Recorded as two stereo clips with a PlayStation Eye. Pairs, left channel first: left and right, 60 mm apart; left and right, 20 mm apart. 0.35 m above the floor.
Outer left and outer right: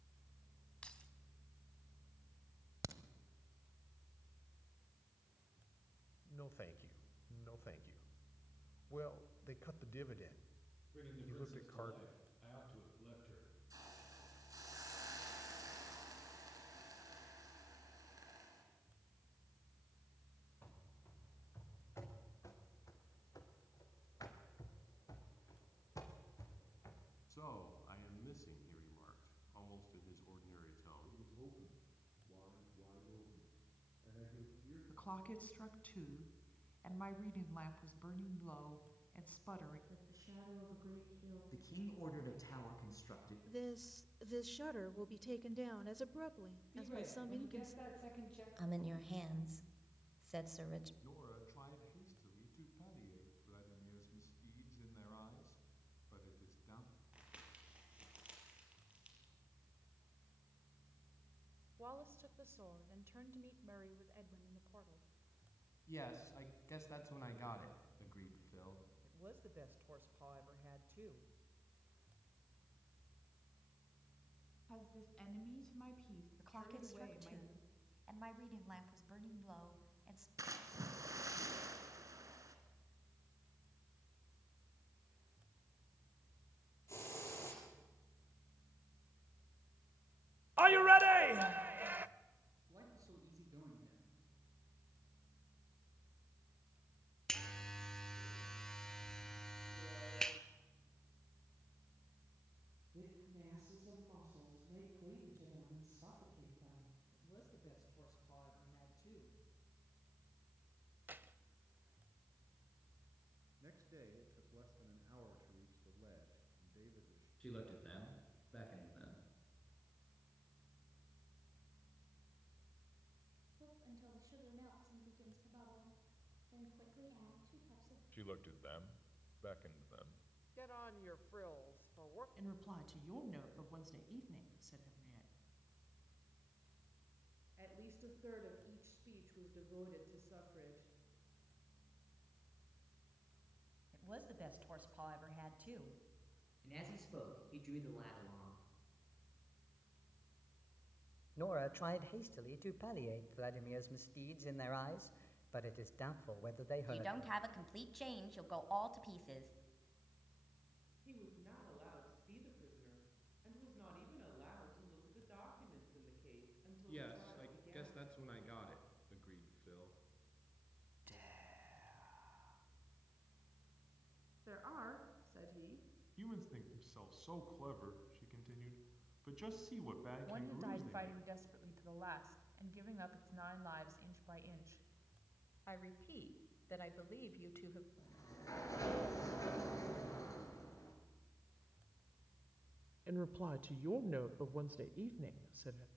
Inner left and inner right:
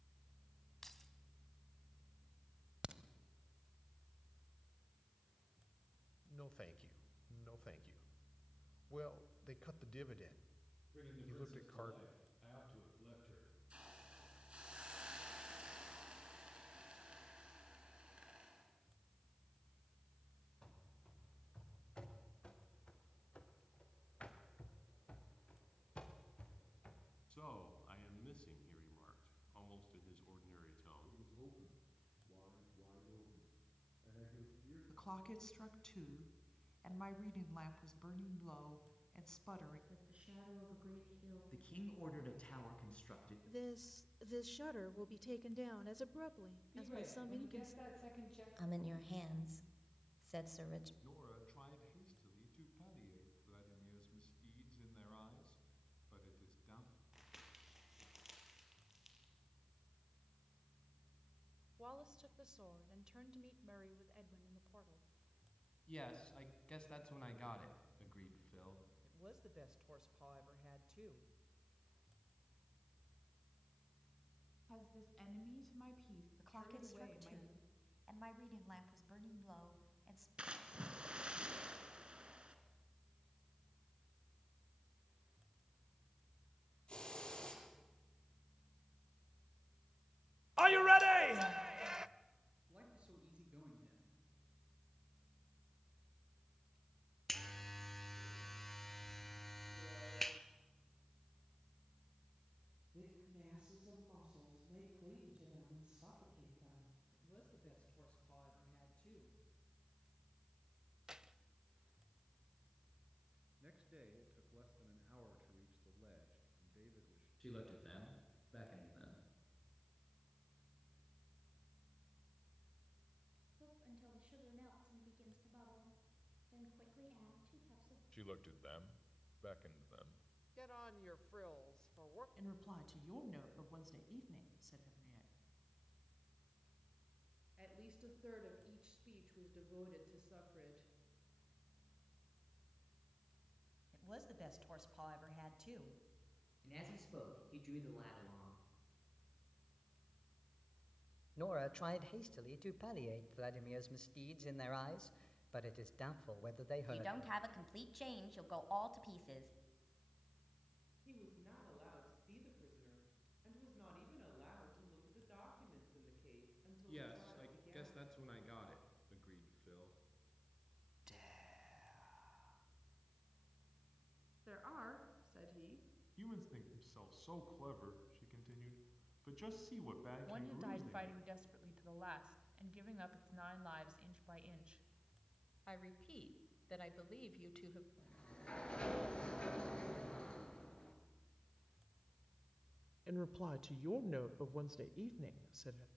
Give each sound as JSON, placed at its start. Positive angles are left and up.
{"t": 0.8, "sound": "keys jangling", "side_deg": 20, "distance_m": 1.9}
{"t": 2.8, "sound": "a crack", "side_deg": -60, "distance_m": 1.1}
{"t": 6.2, "sound": "a man speaking", "side_deg": 45, "distance_m": 1.4}
{"t": 10.9, "sound": "a man speaking", "side_deg": 5, "distance_m": 8.5}
{"t": 13.7, "sound": "a hiss", "side_deg": -75, "distance_m": 5.5}
{"t": 20.6, "sound": "running footsteps", "side_deg": 35, "distance_m": 5.5}
{"t": 27.3, "sound": "a man speaking", "side_deg": 65, "distance_m": 3.0}
{"t": 31.1, "sound": "a man speaking", "side_deg": -25, "distance_m": 7.5}
{"t": 34.9, "sound": "a woman speaking", "side_deg": 25, "distance_m": 3.0}
{"t": 39.9, "sound": "a woman speaking", "side_deg": -70, "distance_m": 5.0}
{"t": 41.5, "sound": "a man speaking", "side_deg": 75, "distance_m": 4.5}
{"t": 43.5, "sound": "a woman speaking", "side_deg": 0, "distance_m": 1.0}
{"t": 46.7, "sound": "a man speaking", "side_deg": 15, "distance_m": 8.5}
{"t": 48.6, "sound": "a woman speaking", "side_deg": -5, "distance_m": 1.7}
{"t": 51.0, "sound": "a man speaking", "side_deg": 60, "distance_m": 3.5}
{"t": 57.1, "sound": "crumpling", "side_deg": -20, "distance_m": 5.5}
{"t": 61.8, "sound": "a woman speaking", "side_deg": -40, "distance_m": 1.5}
{"t": 65.9, "sound": "a man speaking", "side_deg": 55, "distance_m": 3.5}
{"t": 69.0, "sound": "a man speaking", "side_deg": -35, "distance_m": 1.6}
{"t": 74.7, "sound": "a woman speaking", "side_deg": 10, "distance_m": 4.0}
{"t": 76.4, "sound": "a woman speaking", "side_deg": -5, "distance_m": 3.0}
{"t": 80.4, "sound": "a splash", "side_deg": -65, "distance_m": 2.5}
{"t": 86.9, "sound": "a hiss", "side_deg": 50, "distance_m": 9.0}
{"t": 90.6, "sound": "a shout", "side_deg": -30, "distance_m": 0.9}
{"t": 92.7, "sound": "a man speaking", "side_deg": -70, "distance_m": 8.0}
{"t": 97.3, "sound": "a buzzer", "side_deg": 10, "distance_m": 1.5}
{"t": 102.9, "sound": "a woman speaking", "side_deg": -65, "distance_m": 9.0}
{"t": 107.1, "sound": "a man speaking", "side_deg": 80, "distance_m": 5.0}
{"t": 111.1, "sound": "keys jangling", "side_deg": -35, "distance_m": 0.9}
{"t": 113.6, "sound": "a man speaking", "side_deg": -65, "distance_m": 4.0}
{"t": 117.4, "sound": "a man speaking", "side_deg": 15, "distance_m": 5.5}
{"t": 123.6, "sound": "a woman speaking", "side_deg": -75, "distance_m": 6.5}
{"t": 128.1, "sound": "a man speaking", "side_deg": 30, "distance_m": 1.2}
{"t": 130.6, "sound": "a woman speaking", "side_deg": 35, "distance_m": 1.0}
{"t": 132.4, "sound": "a woman speaking", "side_deg": 0, "distance_m": 3.5}
{"t": 137.6, "sound": "a woman speaking", "side_deg": -45, "distance_m": 5.5}
{"t": 143.9, "sound": "a man speaking", "side_deg": -25, "distance_m": 2.5}
{"t": 146.6, "sound": "a man speaking", "side_deg": 5, "distance_m": 8.5}
{"t": 151.4, "sound": "a man speaking", "side_deg": 45, "distance_m": 1.4}
{"t": 156.8, "sound": "a woman speaking", "side_deg": 5, "distance_m": 2.0}
{"t": 161.1, "sound": "a woman speaking", "side_deg": -15, "distance_m": 8.5}
{"t": 166.9, "sound": "a man speaking", "side_deg": 20, "distance_m": 4.0}
{"t": 171.1, "sound": "whispering", "side_deg": -35, "distance_m": 2.0}
{"t": 174.5, "sound": "a woman speaking", "side_deg": -50, "distance_m": 3.5}
{"t": 176.2, "sound": "a man speaking", "side_deg": -5, "distance_m": 3.5}
{"t": 180.3, "sound": "a woman speaking", "side_deg": -55, "distance_m": 2.0}
{"t": 185.7, "sound": "a woman speaking", "side_deg": 45, "distance_m": 2.0}
{"t": 188.0, "sound": "a sliding door", "side_deg": 65, "distance_m": 5.0}
{"t": 193.1, "sound": "a woman speaking", "side_deg": -25, "distance_m": 0.9}